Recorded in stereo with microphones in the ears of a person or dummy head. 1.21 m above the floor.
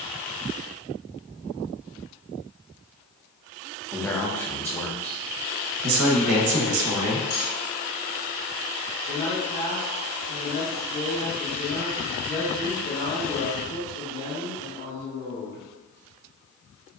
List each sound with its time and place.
3.9 s a man speaking: 10° left (ahead or behind), 0.5 m
5.8 s a man speaking: 70° right (ahead or behind), 0.8 m
7.3 s cutlery clinking: 80° left, 1.5 m
9.1 s a man speaking: 35° left (ahead or behind), 1.7 m